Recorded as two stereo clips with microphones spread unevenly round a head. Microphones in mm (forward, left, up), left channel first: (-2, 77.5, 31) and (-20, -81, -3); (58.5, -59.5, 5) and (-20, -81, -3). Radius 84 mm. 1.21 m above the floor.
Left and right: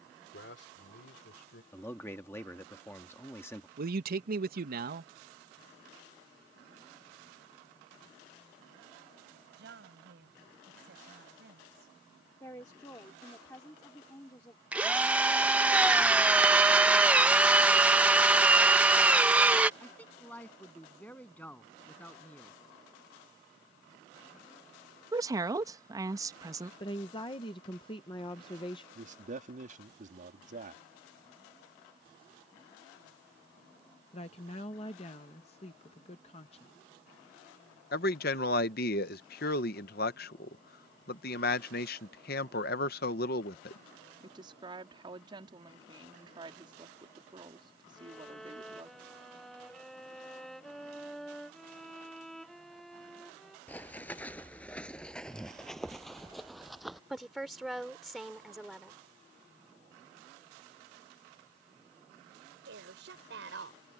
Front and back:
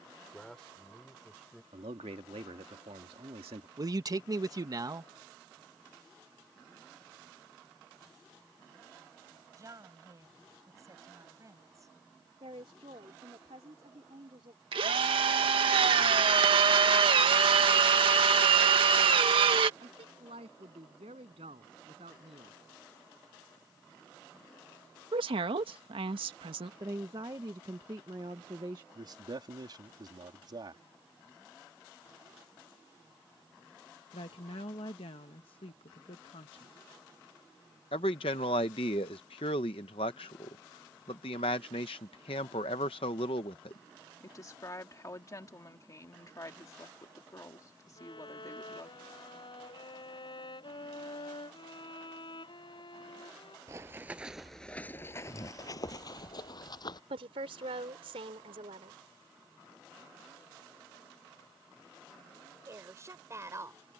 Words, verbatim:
A low grade of labor that performs only simple. Will you take me with you now? John will accept my friends. There is joy from the presence of the angels of I think life would be very dull without you. Where's Harold? I asked present. But anxiety to complete my observation. This definition is not exact. But I can now lie down and sleep with a good conscience. Every general idea is purely intellectual. Let the imagination tamper ever so little with it. It described how a gentleman came and tried his luck with the pearls to see whether they would work. twenty-first row, same as eleven. Here, shut that off.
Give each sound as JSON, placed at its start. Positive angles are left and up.
{"t": 0.3, "sound": "a man speaking", "azimuth_deg": 100}
{"t": 1.7, "sound": "a man speaking", "azimuth_deg": 160}
{"t": 3.8, "sound": "a man speaking", "azimuth_deg": -125}
{"t": 9.6, "sound": "a woman speaking", "azimuth_deg": -120}
{"t": 12.4, "sound": "a woman speaking", "azimuth_deg": 155}
{"t": 14.7, "sound": "a drill", "azimuth_deg": -175}
{"t": 19.8, "sound": "a man speaking", "azimuth_deg": 165}
{"t": 25.1, "sound": "a woman speaking", "azimuth_deg": -165}
{"t": 26.8, "sound": "a woman speaking", "azimuth_deg": 150}
{"t": 28.9, "sound": "a man speaking", "azimuth_deg": -135}
{"t": 34.1, "sound": "a woman speaking", "azimuth_deg": 30}
{"t": 37.9, "sound": "a man speaking", "azimuth_deg": 50}
{"t": 44.2, "sound": "a woman speaking", "azimuth_deg": -30}
{"t": 48.0, "sound": "a violin", "azimuth_deg": -5}
{"t": 53.7, "sound": "running footsteps", "azimuth_deg": 145}
{"t": 57.1, "sound": "a woman speaking", "azimuth_deg": 175}
{"t": 62.6, "sound": "a woman speaking", "azimuth_deg": -110}